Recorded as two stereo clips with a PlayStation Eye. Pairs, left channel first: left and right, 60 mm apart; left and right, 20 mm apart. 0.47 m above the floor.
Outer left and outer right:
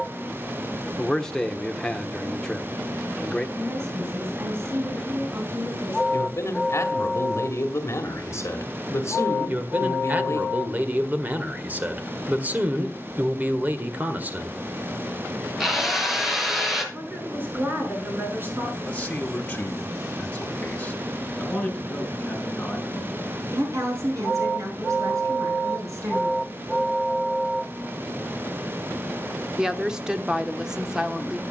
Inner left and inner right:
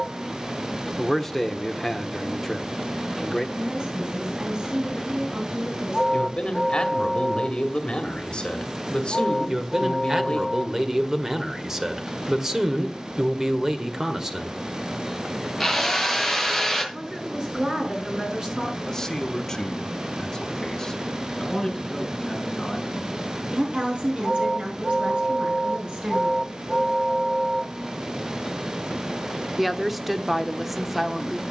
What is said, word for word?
The worst day we've had during the trip. Great. You have been an admirable lady of the manor, he said. But soon you have been an admirable lady of the manor, he said. But soon you will be Lady Coniston. Margaret was glad that her mother saw a seal or two. That's the case. I wanted to go at the time. Aunt Allison answered now he was less remarkable this time. The others stood by to listen silently.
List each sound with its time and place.
1.0 s a man speaking: 10° left (ahead or behind), 1.0 m
3.6 s a woman speaking: 45° right (ahead or behind), 4 m
6.1 s a man speaking: 55° left (ahead or behind), 1.9 m
9.5 s a man speaking: 30° right (ahead or behind), 1.6 m
15.6 s a drill: 5° right (ahead or behind), 6 m
16.9 s a woman speaking: 40° right (ahead or behind), 6 m
18.9 s a man speaking: 25° left (ahead or behind), 1.3 m
21.4 s a man speaking: 15° left (ahead or behind), 6.5 m
23.5 s a woman speaking: 65° right (ahead or behind), 6 m
29.6 s a woman speaking: 10° right (ahead or behind), 0.9 m